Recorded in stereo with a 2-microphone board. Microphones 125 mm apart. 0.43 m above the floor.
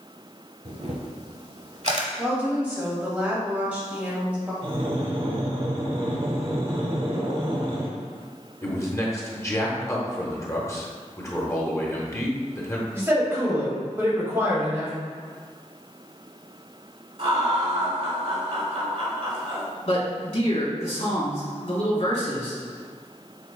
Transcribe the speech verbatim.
While doing so, the lab watched the animals buckle. It was next jacked up from the trucks, which were all the way empty, that had... You said it coolly, but it required an effort. But, dear, the songs, the little verses,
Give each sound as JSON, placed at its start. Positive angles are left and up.
{"t": 0.7, "sound": "a camera shutter", "side_deg": -60, "distance_m": 0.8}
{"t": 2.2, "sound": "a woman speaking", "side_deg": -10, "distance_m": 1.8}
{"t": 4.6, "sound": "breathing", "side_deg": -50, "distance_m": 0.9}
{"t": 8.6, "sound": "a man speaking", "side_deg": 25, "distance_m": 0.9}
{"t": 12.9, "sound": "a man speaking", "side_deg": -20, "distance_m": 1.9}
{"t": 17.2, "sound": "laughter", "side_deg": -55, "distance_m": 1.9}
{"t": 19.9, "sound": "a man speaking", "side_deg": 60, "distance_m": 1.8}